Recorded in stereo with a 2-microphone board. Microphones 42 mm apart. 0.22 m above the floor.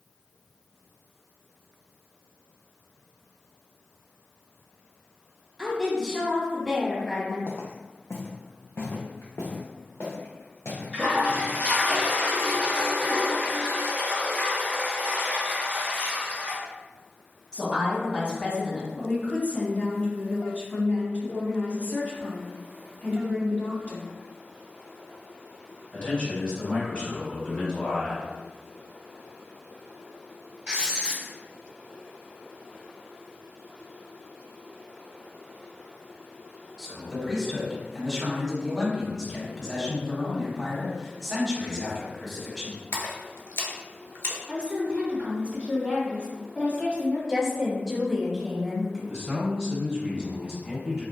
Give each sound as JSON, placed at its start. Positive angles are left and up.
{"t": 5.6, "sound": "a woman speaking", "side_deg": 10, "distance_m": 1.6}
{"t": 7.5, "sound": "footsteps", "side_deg": 70, "distance_m": 0.6}
{"t": 10.9, "sound": "a toilet flushing", "side_deg": 35, "distance_m": 1.6}
{"t": 17.5, "sound": "a woman speaking", "side_deg": 25, "distance_m": 1.4}
{"t": 19.0, "sound": "a woman speaking", "side_deg": 40, "distance_m": 1.5}
{"t": 25.9, "sound": "a man speaking", "side_deg": 30, "distance_m": 1.4}
{"t": 30.7, "sound": "writing", "side_deg": -20, "distance_m": 0.9}
{"t": 36.8, "sound": "a man speaking", "side_deg": 5, "distance_m": 1.5}
{"t": 42.9, "sound": "a splash", "side_deg": 80, "distance_m": 0.5}
{"t": 44.5, "sound": "a woman speaking", "side_deg": 30, "distance_m": 1.5}
{"t": 47.3, "sound": "a woman speaking", "side_deg": -10, "distance_m": 1.2}
{"t": 49.1, "sound": "a man speaking", "side_deg": -15, "distance_m": 1.4}